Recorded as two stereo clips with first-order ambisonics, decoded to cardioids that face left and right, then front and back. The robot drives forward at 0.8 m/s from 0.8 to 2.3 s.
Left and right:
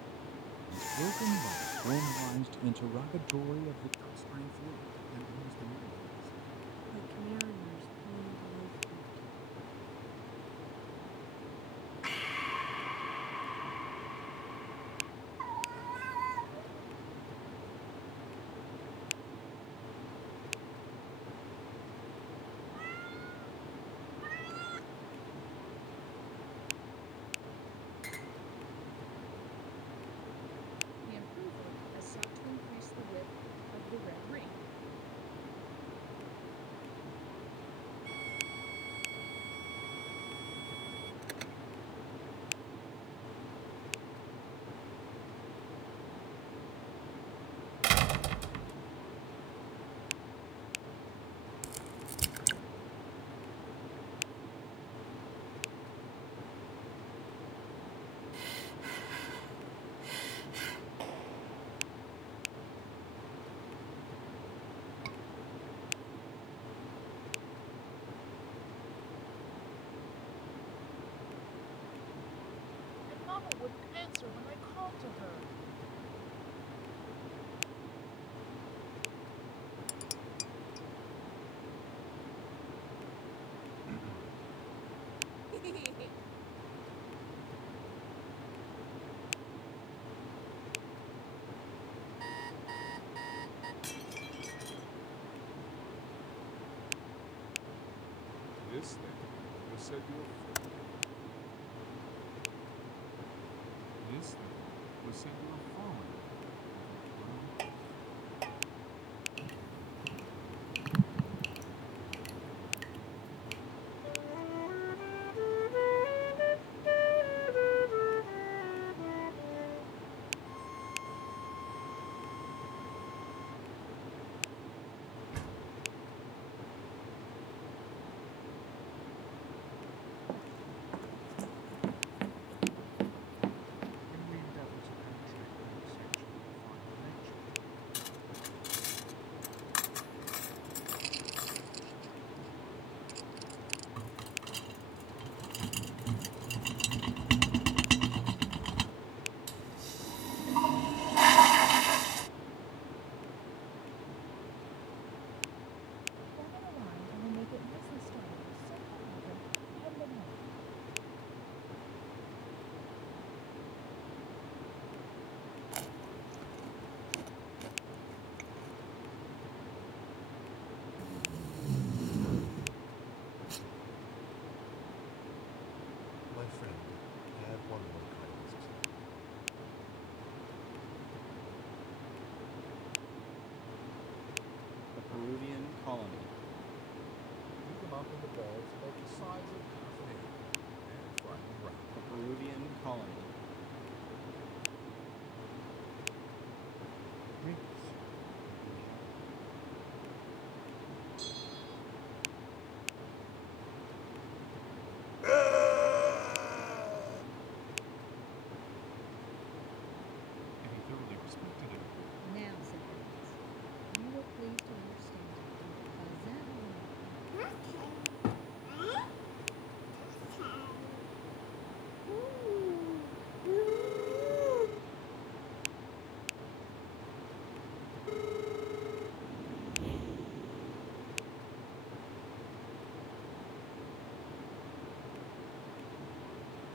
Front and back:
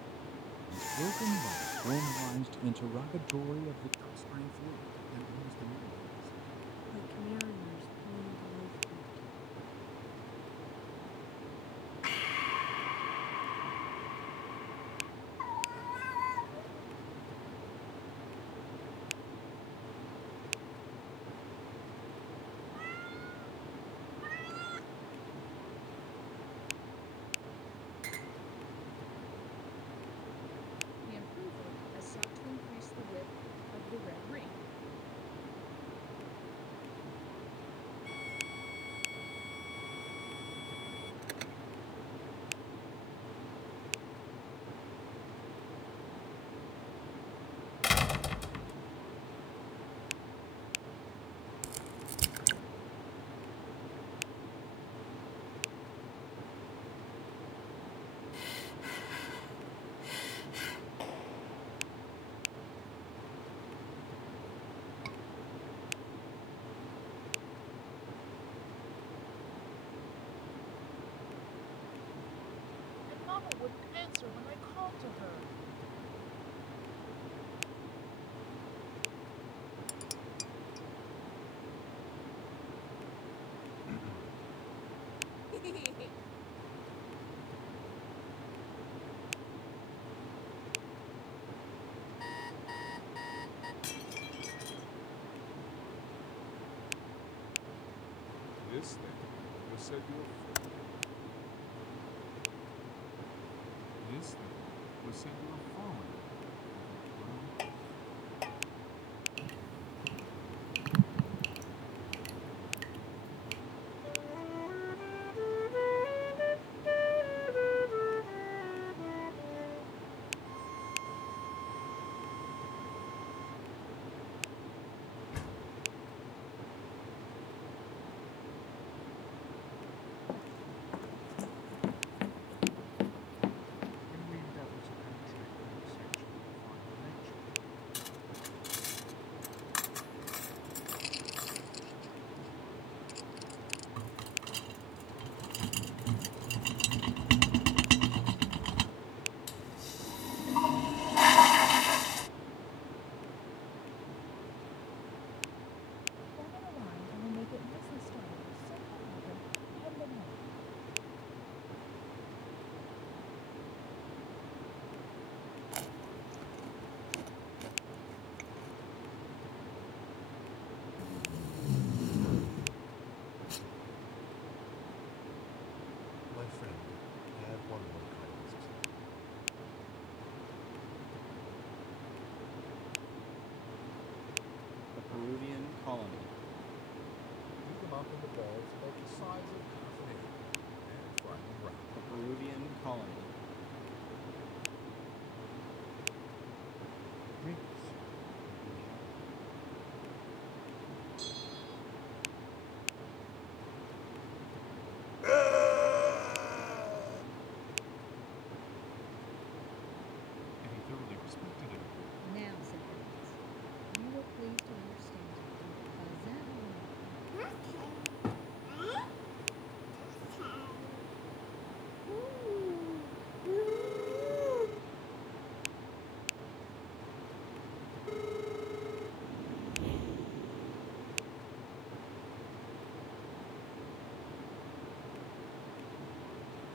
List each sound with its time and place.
0.7 s a man speaking: 110° right; by 3.9 s 115° right
4.0 s a man speaking: 155° right
6.9 s a woman speaking: 50° right
12.0 s breathing: 5° left
15.4 s a scream: 40° right
22.8 s a cat meowing: 130° right
28.0 s a clink: straight behind
31.1 s a woman speaking: 80° right
38.0 s a violin: 80° right
41.2 s an alarm: 145° right
47.8 s a door slam: 75° right
51.6 s a crack: 160° right
58.3 s breathing: 60° right
61.0 s a clap: 55° right
65.0 s a scream: 115° right
73.1 s a woman speaking: 160° right
79.9 s dishes clattering: 70° left
83.9 s throat clearing: 35° right
85.5 s a giggle: 55° right
92.2 s an alarm clock: 65° right
93.8 s dishes clattering: straight ahead
98.6 s a man speaking: 20° right
100.5 s typing on a keyboard: 15° left
104.0 s a man speaking: 65° right
107.6 s tapping: 50° right
109.4 s dripping: 160° right
114.0 s a flute: 70° left
120.4 s a violin: 165° left
125.3 s a door slam: 55° right
130.3 s running footsteps: 55° right; by 133.9 s 40° right
134.1 s a man speaking: 75° right
137.9 s cutlery clinking: 65° left
140.8 s a pop: 65° right
144.0 s a rattle: 150° right
149.5 s a toilet flushing: 55° right
156.4 s a woman speaking: 65° right
165.7 s chewing: 135° right
171.0 s tape being pulled: 30° right
176.3 s a man speaking: 60° left
185.0 s a man speaking: 130° right
187.7 s a man speaking: 20° right
191.9 s a man speaking: 60° right
197.4 s a man speaking: 80° right
201.2 s a bell: 130° right
205.2 s a shout: 45° left
210.6 s a man speaking: 80° right
212.2 s a woman speaking: 135° right
217.3 s a child speaking: 75° left
223.7 s a phone ringing: 75° left
229.2 s a whoosh: 160° right